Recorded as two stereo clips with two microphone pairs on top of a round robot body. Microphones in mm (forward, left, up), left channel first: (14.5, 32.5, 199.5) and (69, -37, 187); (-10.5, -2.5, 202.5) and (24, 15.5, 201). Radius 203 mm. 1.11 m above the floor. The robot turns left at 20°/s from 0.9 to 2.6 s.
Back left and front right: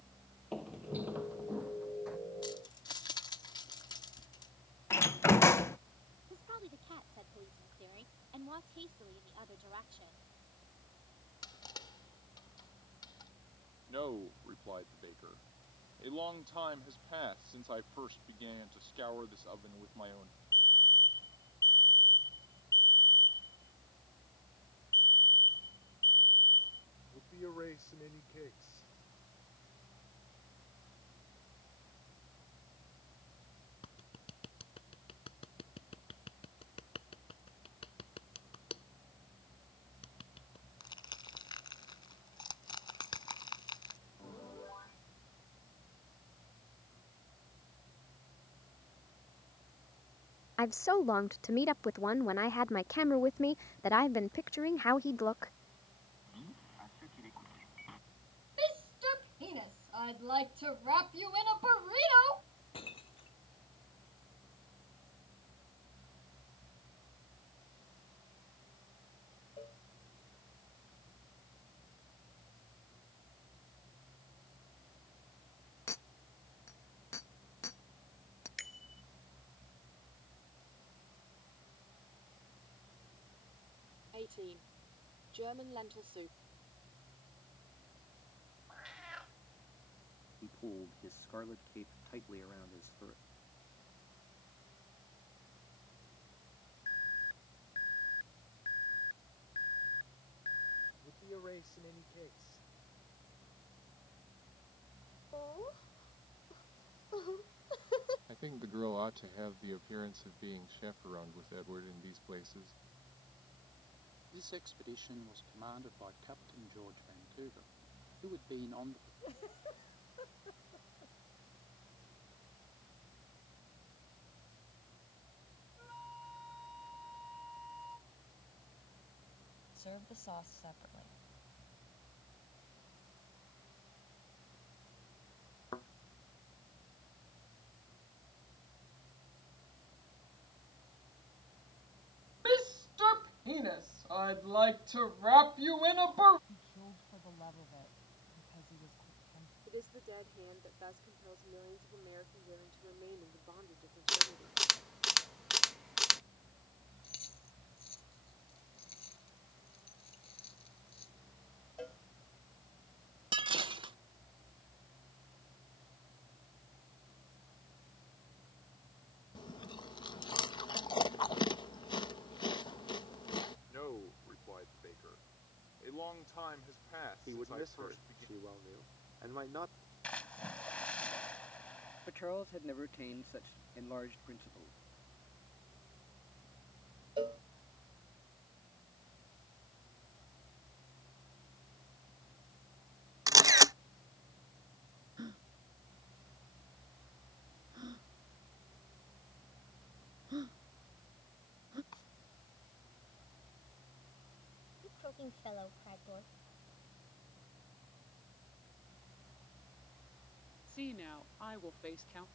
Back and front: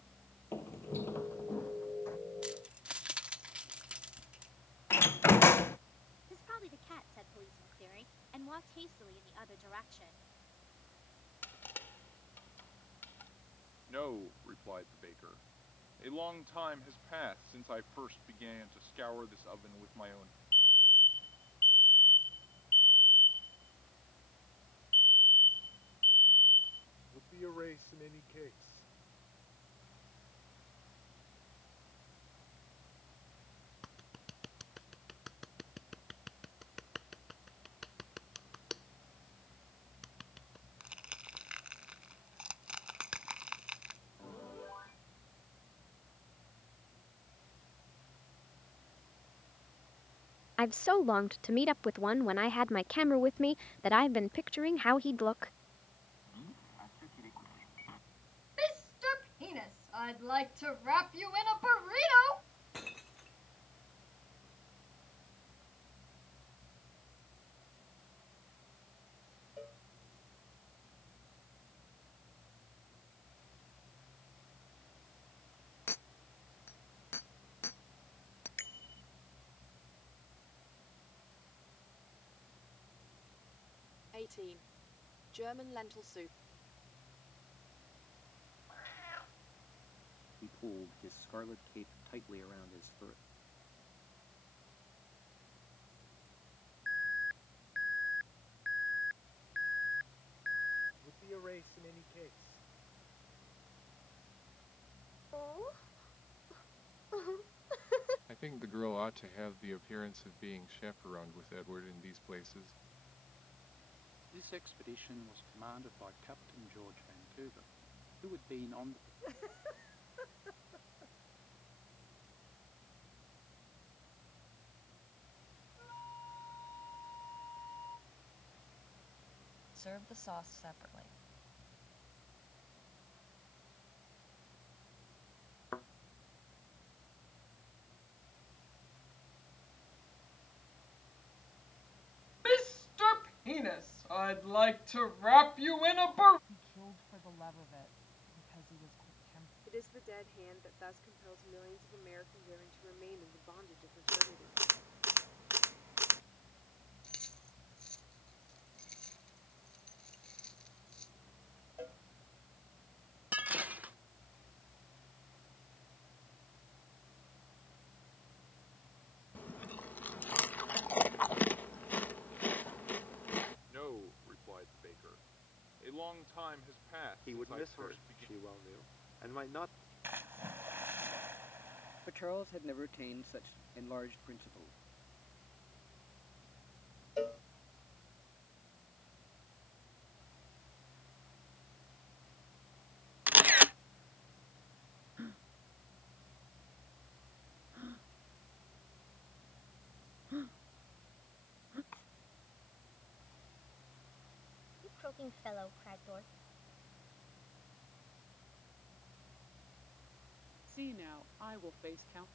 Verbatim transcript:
It's probably the cat, said Policeman Cleary, and walked hastily in the other direction. No, replied the baker. A long time has passed since I first began to scour this oven with my own. It'll be a race in any case. I've so longed to meet up with one when I had my camera with me that I've been picturing how he'd look. Mister Penis, I'd like to wrap you in a burrito! eighteen. German lentil soup. He pulled his scarlet cape tightly around his throat. It'll be a race in any case. Oh. I think the girl ought to have the appearance of being chaperoned with Edward in these places. This expedition was commanded by Captain George Vancouver, who had been on the... Serve the sauce separately. Mister Penis, I'd like to wrap you in a bur- He killed for the love of it, because he was quick-tempered. It is the dead hand that thus compels millions of American women to remain in the bondage of her virginity. No, replied the baker. A long time has passed he since would I miss first her, began. She well knew, and might not. But Charles had never attained such enlarged principles. You croaking fellow, cried Thorpe. See now, I will face count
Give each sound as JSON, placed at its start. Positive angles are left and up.
{"t": 0.5, "sound": "footsteps", "azimuth_deg": -160}
{"t": 2.4, "sound": "keys jangling", "azimuth_deg": 95}
{"t": 4.9, "sound": "a door slam", "azimuth_deg": -170}
{"t": 6.3, "sound": "a woman speaking", "azimuth_deg": -75}
{"t": 11.4, "sound": "crushing", "azimuth_deg": 170}
{"t": 13.9, "sound": "a man speaking", "azimuth_deg": -25}
{"t": 20.5, "sound": "a fire alarm", "azimuth_deg": -175}
{"t": 27.1, "sound": "a man speaking", "azimuth_deg": -175}
{"t": 33.8, "sound": "a clap", "azimuth_deg": 120}
{"t": 40.8, "sound": "crushing", "azimuth_deg": 90}
{"t": 44.2, "sound": "a piano", "azimuth_deg": 180}
{"t": 50.6, "sound": "a woman speaking", "azimuth_deg": 170}
{"t": 56.3, "sound": "a man speaking", "azimuth_deg": -140}
{"t": 58.6, "sound": "a shout", "azimuth_deg": -40}
{"t": 62.7, "sound": "breaking glass", "azimuth_deg": 115}
{"t": 69.6, "sound": "a cowbell", "azimuth_deg": 110}
{"t": 75.9, "sound": "a clink", "azimuth_deg": -175}
{"t": 78.6, "sound": "a bicycle bell", "azimuth_deg": -145}
{"t": 84.1, "sound": "a woman speaking", "azimuth_deg": -60}
{"t": 88.7, "sound": "a cat meowing", "azimuth_deg": -140}
{"t": 90.4, "sound": "a man speaking", "azimuth_deg": -170}
{"t": 96.9, "sound": "an alarm", "azimuth_deg": 120}
{"t": 101.0, "sound": "a man speaking", "azimuth_deg": 175}
{"t": 105.3, "sound": "laughter", "azimuth_deg": 155}
{"t": 108.3, "sound": "a man speaking", "azimuth_deg": -80}
{"t": 114.3, "sound": "a man speaking", "azimuth_deg": -20}
{"t": 119.2, "sound": "a giggle", "azimuth_deg": 140}
{"t": 125.8, "sound": "a flute", "azimuth_deg": -135}
{"t": 129.8, "sound": "a woman speaking", "azimuth_deg": 135}
{"t": 135.7, "sound": "a thud", "azimuth_deg": 175}
{"t": 142.4, "sound": "a shout", "azimuth_deg": -85}
{"t": 146.5, "sound": "a woman speaking", "azimuth_deg": 150}
{"t": 149.7, "sound": "a woman speaking", "azimuth_deg": -85}
{"t": 154.1, "sound": "a camera shutter", "azimuth_deg": 35}
{"t": 157.0, "sound": "keys jangling", "azimuth_deg": 140}
{"t": 161.8, "sound": "a cowbell", "azimuth_deg": 50}
{"t": 163.3, "sound": "dishes clattering", "azimuth_deg": -25}
{"t": 169.3, "sound": "chewing", "azimuth_deg": 165}
{"t": 173.7, "sound": "a man speaking", "azimuth_deg": 70}
{"t": 177.3, "sound": "a man speaking", "azimuth_deg": -95}
{"t": 180.0, "sound": "a splash", "azimuth_deg": 55}
{"t": 182.1, "sound": "a man speaking", "azimuth_deg": -165}
{"t": 187.2, "sound": "a cowbell", "azimuth_deg": -75}
{"t": 193.3, "sound": "a camera shutter", "azimuth_deg": -10}
{"t": 195.2, "sound": "a gasp", "azimuth_deg": -5}
{"t": 201.9, "sound": "a drawer", "azimuth_deg": 170}
{"t": 204.8, "sound": "a woman speaking", "azimuth_deg": 140}
{"t": 210.7, "sound": "a woman speaking", "azimuth_deg": 50}